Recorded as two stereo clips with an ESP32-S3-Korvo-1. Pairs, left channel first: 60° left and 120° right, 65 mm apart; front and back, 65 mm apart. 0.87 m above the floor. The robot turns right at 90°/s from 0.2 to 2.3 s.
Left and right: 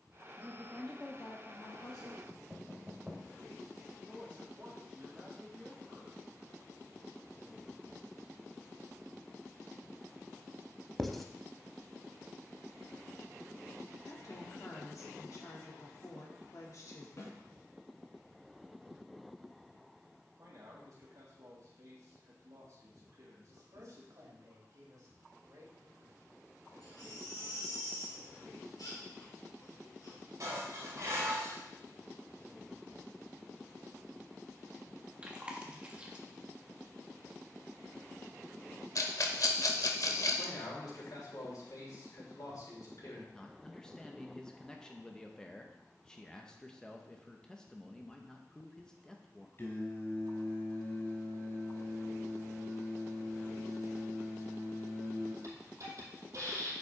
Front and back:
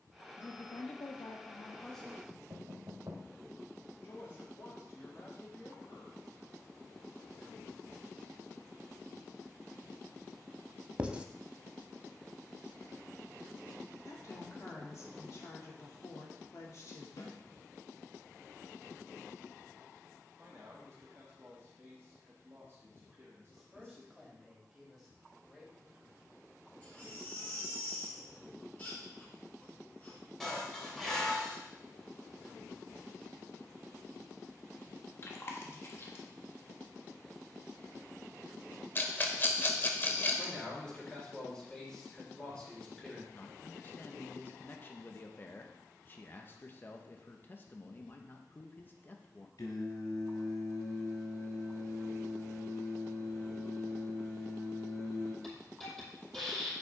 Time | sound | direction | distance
0.4 | a woman speaking | 60° right | 1.0 m
2.3 | knocking | 165° left | 2.5 m
4.0 | a man speaking | 45° right | 4 m
11.0 | writing | 145° left | 0.7 m
14.1 | a woman speaking | 35° left | 2 m
17.2 | a snare drum | 20° left | 3.5 m
20.4 | a man speaking | 130° right | 1.9 m
23.5 | a man speaking | 85° right | 3.5 m
26.8 | a baby crying | 65° left | 3 m
30.4 | dishes clattering | 90° right | 3 m
35.2 | chewing | 50° right | 1.2 m
39.0 | a rattle | 50° left | 1.0 m
40.4 | a man speaking | 75° left | 4 m
43.3 | a man speaking | 5° right | 0.9 m
49.6 | singing | 10° left | 1.8 m
55.4 | a hiss | 85° right | 4.5 m